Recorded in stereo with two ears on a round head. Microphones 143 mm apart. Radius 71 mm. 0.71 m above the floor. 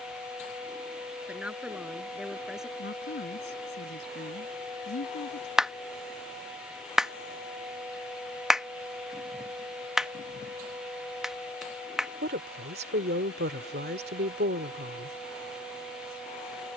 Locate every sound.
1.3 s a woman speaking: 10° right (ahead or behind); by 2.7 s 5° right (ahead or behind)
2.8 s a woman speaking: 75° left (ahead or behind)
5.6 s a clap: 5° right (ahead or behind)
12.2 s a woman speaking: 70° right (ahead or behind)